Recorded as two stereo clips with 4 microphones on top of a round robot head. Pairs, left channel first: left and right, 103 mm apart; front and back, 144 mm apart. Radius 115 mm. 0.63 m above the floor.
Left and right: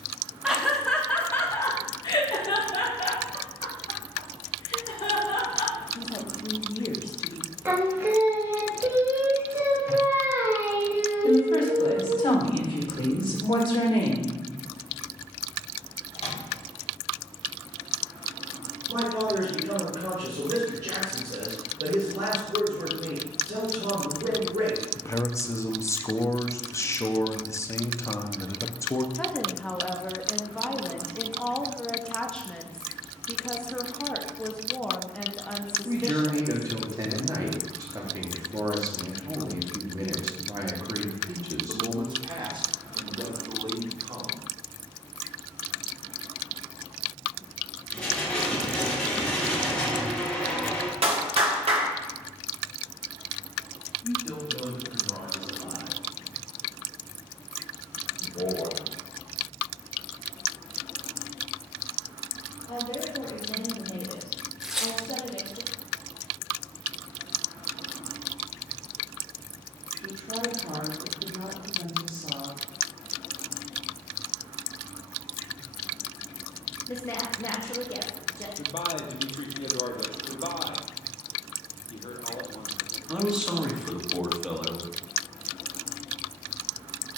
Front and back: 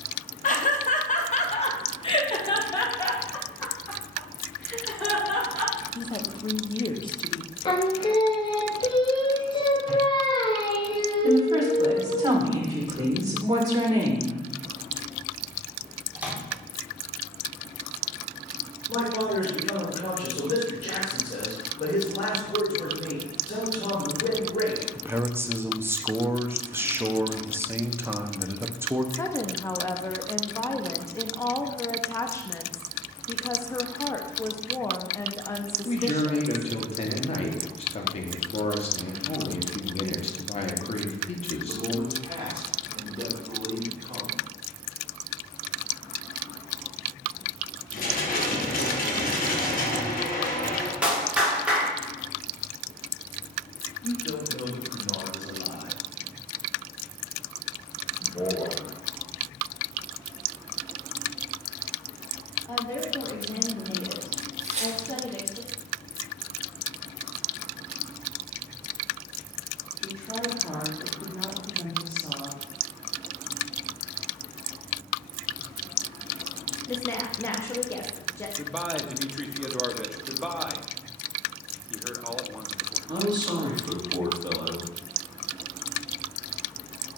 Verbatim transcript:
It was like three years to be. In the first place, tell me, if you please, what's your name? My father has become unconscious, so Mister Jackson says, but his last words were to me, tell Tom to win great. The paroxysm scores the shore at the same time that it uptorqued. Sudden, however, and violent in all her attachments, because her heart was warm and unsuspicious. We journeyed until ten at night, stopping at Florissant and only a few dinners to buy a crate of peaches. The moments passed, and the death of the lady come. You don't know that Bernard is alive. More. I therefore examined the natives and studied it. She tried hard but could not prevent a sob. Miss Knapp naturally guessed. Goodbye, Dmitri Fyodorovich. Goodbye. He heard all at once. I'm sorry for the poor fellow.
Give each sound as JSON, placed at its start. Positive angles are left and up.
{"t": 0.4, "sound": "laughter", "azimuth_deg": -10, "distance_m": 1.0}
{"t": 6.0, "sound": "a woman speaking", "azimuth_deg": 45, "distance_m": 0.8}
{"t": 7.7, "sound": "singing", "azimuth_deg": -35, "distance_m": 0.7}
{"t": 11.2, "sound": "a woman speaking", "azimuth_deg": 115, "distance_m": 1.6}
{"t": 16.1, "sound": "a microwave", "azimuth_deg": 100, "distance_m": 1.2}
{"t": 18.9, "sound": "a man speaking", "azimuth_deg": -60, "distance_m": 2.0}
{"t": 24.9, "sound": "a man speaking", "azimuth_deg": 120, "distance_m": 0.7}
{"t": 29.1, "sound": "a woman speaking", "azimuth_deg": 25, "distance_m": 0.7}
{"t": 35.9, "sound": "a man speaking", "azimuth_deg": -35, "distance_m": 1.0}
{"t": 41.7, "sound": "a man speaking", "azimuth_deg": -125, "distance_m": 1.7}
{"t": 47.9, "sound": "dishes clattering", "azimuth_deg": 10, "distance_m": 1.4}
{"t": 51.0, "sound": "a clap", "azimuth_deg": -100, "distance_m": 1.5}
{"t": 54.0, "sound": "a man speaking", "azimuth_deg": 20, "distance_m": 1.7}
{"t": 58.2, "sound": "a man speaking", "azimuth_deg": 45, "distance_m": 3.0}
{"t": 62.6, "sound": "a woman speaking", "azimuth_deg": 65, "distance_m": 2.5}
{"t": 64.6, "sound": "tearing paper", "azimuth_deg": -175, "distance_m": 0.8}
{"t": 70.0, "sound": "a woman speaking", "azimuth_deg": -80, "distance_m": 1.0}
{"t": 76.9, "sound": "a woman speaking", "azimuth_deg": 55, "distance_m": 0.8}
{"t": 78.6, "sound": "a man speaking", "azimuth_deg": 90, "distance_m": 0.9}
{"t": 83.1, "sound": "a man speaking", "azimuth_deg": -165, "distance_m": 1.3}